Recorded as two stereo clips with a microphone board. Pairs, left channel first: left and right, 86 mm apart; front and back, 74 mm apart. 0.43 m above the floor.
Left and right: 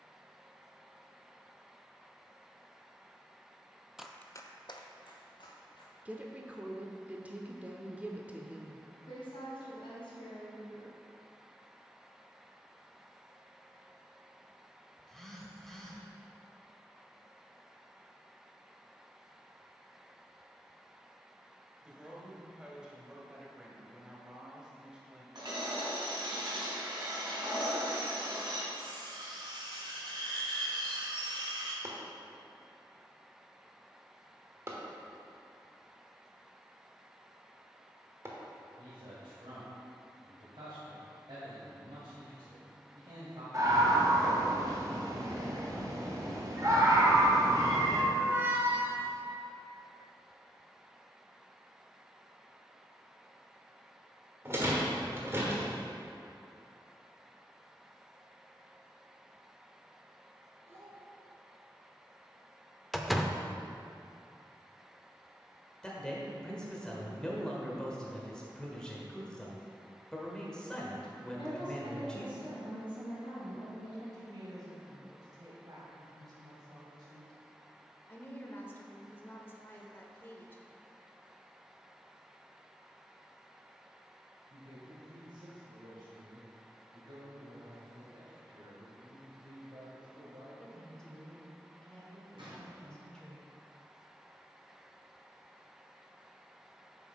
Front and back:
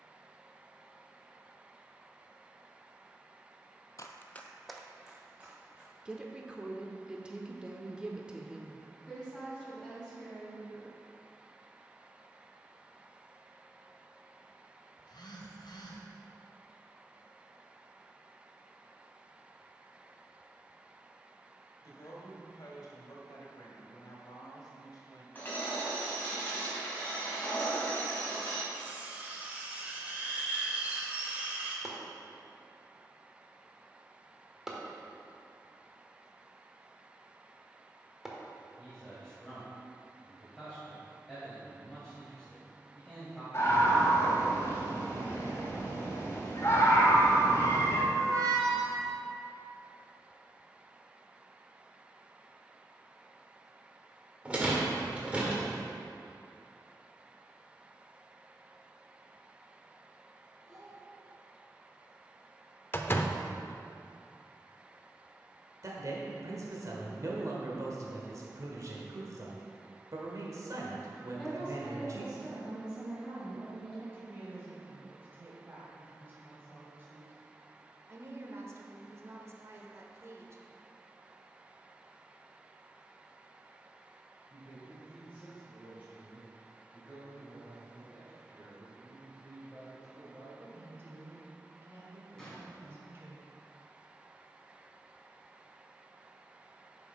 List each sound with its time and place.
4.0 s running footsteps: 5° right, 0.6 m; by 5.9 s 110° left, 2 m
6.0 s a woman speaking: 125° right, 0.7 m
9.0 s a woman speaking: 95° left, 2.5 m
15.0 s a phone buzzing: straight ahead, 1.5 m
21.8 s a woman speaking: 10° right, 1.7 m
25.4 s hammering: 65° right, 2.5 m
28.7 s cutlery clinking: 110° right, 1.5 m
31.8 s chopping: 100° right, 1.3 m
38.8 s a man speaking: 90° right, 2.5 m
43.5 s a scream: 45° right, 2.5 m
48.1 s a squeak: 150° right, 1.8 m
54.5 s a rattle: 120° right, 1.5 m
60.7 s a child speaking: 145° right, 3 m
62.9 s a door slam: straight ahead, 0.5 m
65.8 s a man speaking: 170° left, 1.3 m
71.4 s a woman speaking: 80° left, 2.5 m
74.1 s a woman speaking: 120° right, 3 m
78.1 s a woman speaking: 150° left, 1.0 m
84.5 s a man speaking: 115° right, 2.5 m
90.6 s a woman speaking: 170° left, 1.5 m
92.4 s a gunshot: 80° right, 3 m